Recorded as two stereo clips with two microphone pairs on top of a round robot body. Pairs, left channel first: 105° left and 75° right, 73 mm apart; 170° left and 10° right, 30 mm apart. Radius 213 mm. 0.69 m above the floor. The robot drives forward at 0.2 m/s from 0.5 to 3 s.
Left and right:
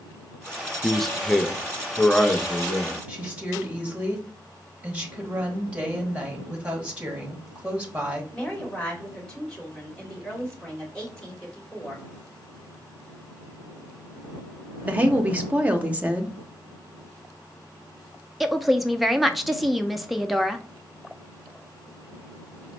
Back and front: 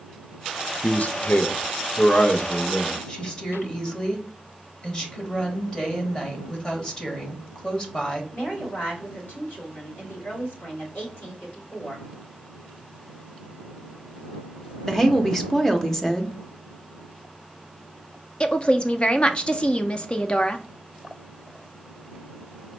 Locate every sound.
0.8 s a man speaking: 170° right, 0.6 m; by 3.0 s 175° right, 0.9 m
3.1 s a woman speaking: 140° right, 1.4 m
8.3 s a woman speaking: 175° right, 2 m
14.9 s a woman speaking: 125° right, 0.8 m
18.4 s a woman speaking: 170° right, 0.6 m